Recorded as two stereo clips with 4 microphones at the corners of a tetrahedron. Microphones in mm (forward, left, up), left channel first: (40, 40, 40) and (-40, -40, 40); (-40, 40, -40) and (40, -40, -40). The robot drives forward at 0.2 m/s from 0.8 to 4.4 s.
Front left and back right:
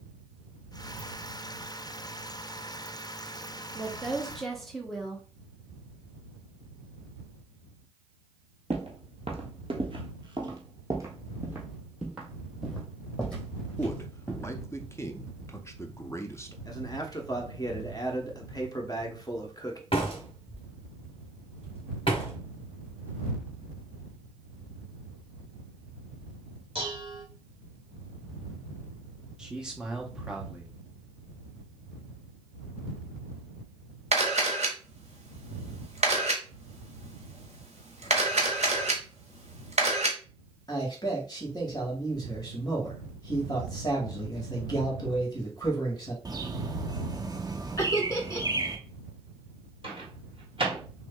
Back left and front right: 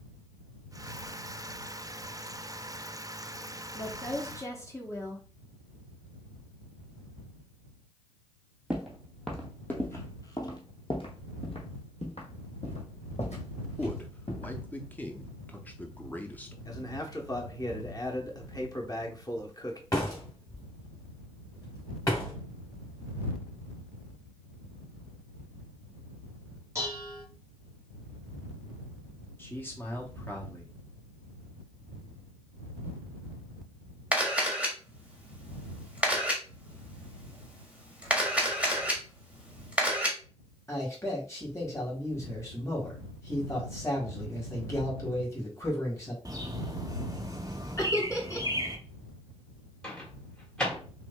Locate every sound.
3.8 s a woman speaking: 115° left, 1.0 m; by 5.2 s 130° left, 1.0 m
8.7 s footsteps: 130° right, 1.3 m; by 14.5 s 120° left, 2.5 m
13.8 s a man speaking: 80° left, 0.6 m
16.6 s a man speaking: 90° left, 0.9 m
19.9 s a door slam: 80° left, 1.4 m
26.8 s dishes clattering: 110° right, 1.7 m
29.4 s a man speaking: 155° left, 0.8 m
34.1 s a camera shutter: 125° right, 1.2 m
40.7 s a man speaking: 80° left, 1.6 m
46.2 s a bird: 90° right, 0.6 m
47.8 s laughter: 90° left, 1.2 m
49.8 s a microwave: 145° right, 1.4 m